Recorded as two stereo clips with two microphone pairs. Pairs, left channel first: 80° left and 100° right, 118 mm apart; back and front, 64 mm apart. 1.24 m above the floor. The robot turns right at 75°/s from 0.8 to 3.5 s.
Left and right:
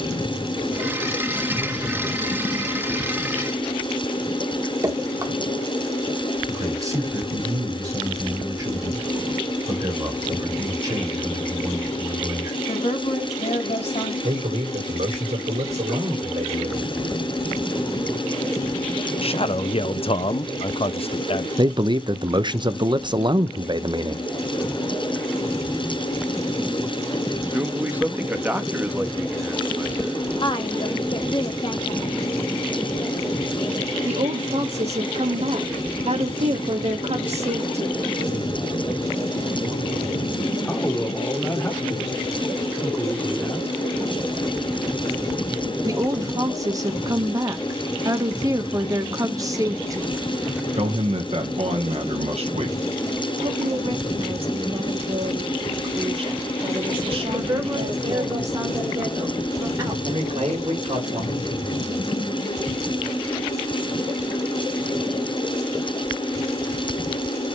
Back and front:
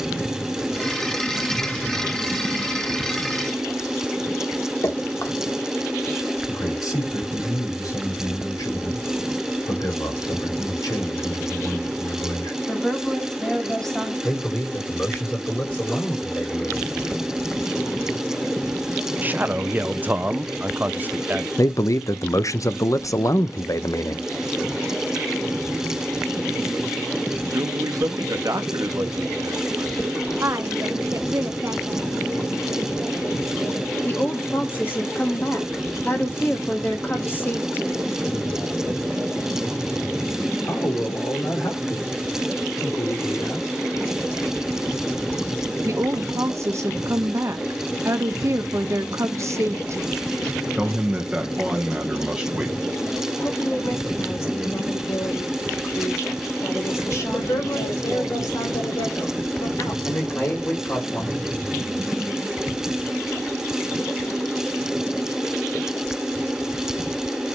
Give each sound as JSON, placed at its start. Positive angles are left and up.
{"t": 4.8, "sound": "dripping", "azimuth_deg": -160, "distance_m": 1.2}
{"t": 6.5, "sound": "a man speaking", "azimuth_deg": -160, "distance_m": 5.0}
{"t": 12.7, "sound": "a woman speaking", "azimuth_deg": 105, "distance_m": 3.5}
{"t": 14.2, "sound": "a man speaking", "azimuth_deg": -125, "distance_m": 7.0}
{"t": 19.2, "sound": "a man speaking", "azimuth_deg": 60, "distance_m": 0.6}
{"t": 21.6, "sound": "a man speaking", "azimuth_deg": -150, "distance_m": 0.6}
{"t": 27.4, "sound": "a man speaking", "azimuth_deg": -25, "distance_m": 1.3}
{"t": 30.4, "sound": "a woman speaking", "azimuth_deg": 40, "distance_m": 1.6}
{"t": 34.0, "sound": "a woman speaking", "azimuth_deg": -125, "distance_m": 1.8}
{"t": 40.6, "sound": "a man speaking", "azimuth_deg": 155, "distance_m": 3.0}
{"t": 45.8, "sound": "a woman speaking", "azimuth_deg": -40, "distance_m": 1.3}
{"t": 50.8, "sound": "a man speaking", "azimuth_deg": -80, "distance_m": 1.3}
{"t": 53.4, "sound": "a woman speaking", "azimuth_deg": -140, "distance_m": 3.0}
{"t": 57.3, "sound": "a woman speaking", "azimuth_deg": -160, "distance_m": 5.0}
{"t": 60.0, "sound": "a man speaking", "azimuth_deg": -135, "distance_m": 6.5}